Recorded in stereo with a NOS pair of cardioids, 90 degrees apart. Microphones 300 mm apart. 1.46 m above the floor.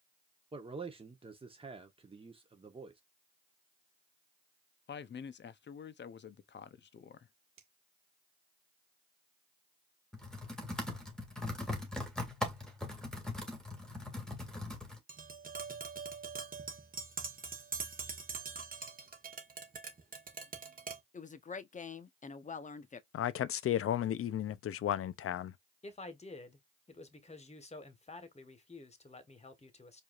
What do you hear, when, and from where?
0.5 s a man speaking: 20° right, 0.9 m
4.9 s a man speaking: 35° left, 0.6 m
7.6 s a finger snap: 45° right, 1.7 m
10.1 s typing on a keyboard: straight ahead, 1.8 m
15.1 s tapping: 30° right, 1.2 m
21.1 s a woman speaking: 25° left, 0.7 m
23.1 s a man speaking: 50° left, 0.5 m
25.8 s a man speaking: 20° left, 1.4 m